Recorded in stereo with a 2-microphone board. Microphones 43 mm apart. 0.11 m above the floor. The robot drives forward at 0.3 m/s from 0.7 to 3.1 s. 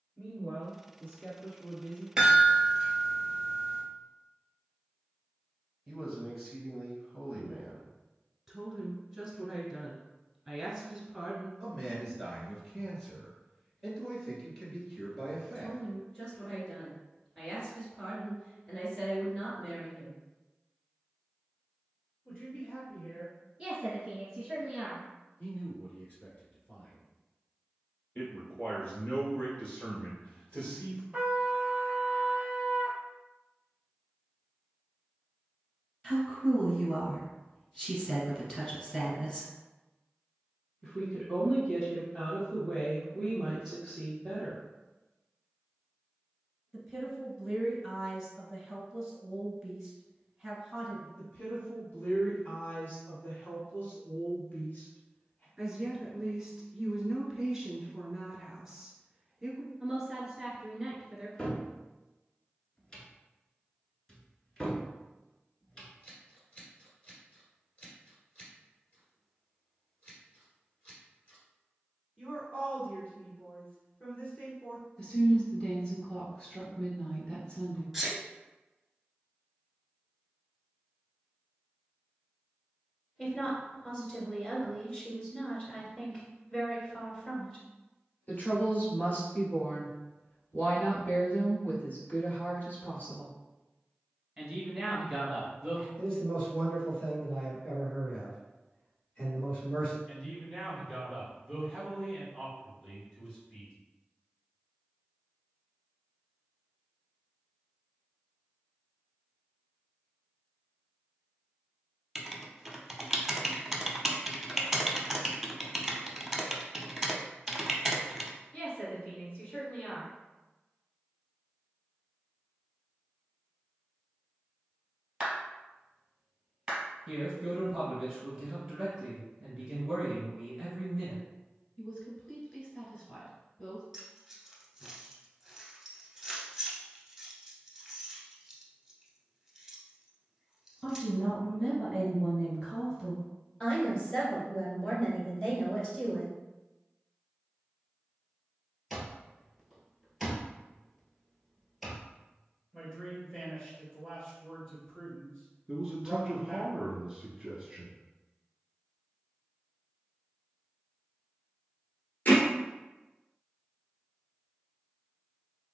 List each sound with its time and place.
0.2 s a woman speaking: 40° left (ahead or behind), 1.9 m; by 2.1 s 45° left (ahead or behind), 1.7 m
2.2 s a chime: 10° right (ahead or behind), 1.5 m
5.9 s a man speaking: 10° right (ahead or behind), 1.7 m
8.5 s a woman speaking: centre (ahead or behind), 1.2 m
11.6 s a man speaking: 5° left (ahead or behind), 1.4 m
15.6 s a woman speaking: 10° left (ahead or behind), 1.9 m
22.2 s a man speaking: 20° left (ahead or behind), 1.7 m
23.6 s a woman speaking: 5° right (ahead or behind), 1.4 m
25.4 s a man speaking: 25° left (ahead or behind), 2.0 m
28.1 s a man speaking: 30° left (ahead or behind), 1.3 m
31.1 s a trumpet: 20° right (ahead or behind), 1.0 m
36.0 s a woman speaking: 20° left (ahead or behind), 1.5 m
40.8 s a woman speaking: centre (ahead or behind), 1.9 m
46.7 s a woman speaking: 5° right (ahead or behind), 1.2 m
51.2 s a woman speaking: 40° left (ahead or behind), 1.6 m
55.6 s a woman speaking: 15° right (ahead or behind), 1.2 m
59.8 s a woman speaking: 15° right (ahead or behind), 1.2 m
61.4 s a cupboard door: 20° left (ahead or behind), 1.0 m
66.0 s scissors: 30° left (ahead or behind), 2.0 m
72.2 s a woman speaking: 30° left (ahead or behind), 1.8 m
75.0 s a woman speaking: 20° left (ahead or behind), 1.3 m
77.9 s a sneeze: centre (ahead or behind), 1.2 m
83.2 s a woman speaking: 25° left (ahead or behind), 1.2 m
88.3 s a woman speaking: 50° left (ahead or behind), 1.5 m
94.4 s a man speaking: 5° right (ahead or behind), 1.4 m
96.0 s a man speaking: 25° left (ahead or behind), 2.0 m
100.1 s a man speaking: 20° left (ahead or behind), 1.6 m
112.2 s writing: 5° right (ahead or behind), 0.6 m
118.5 s a woman speaking: 35° left (ahead or behind), 1.6 m
125.2 s a clap: 15° right (ahead or behind), 1.7 m
127.1 s a man speaking: 10° right (ahead or behind), 1.1 m
131.8 s a woman speaking: 20° left (ahead or behind), 1.3 m
133.9 s keys jangling: 5° right (ahead or behind), 1.0 m
140.8 s a woman speaking: 10° right (ahead or behind), 2.0 m
143.6 s a woman speaking: 25° left (ahead or behind), 1.3 m
148.9 s an alarm clock: centre (ahead or behind), 1.0 m
152.7 s a man speaking: 20° left (ahead or behind), 1.3 m
155.7 s a man speaking: 20° right (ahead or behind), 1.2 m
162.2 s hammering: 45° left (ahead or behind), 1.6 m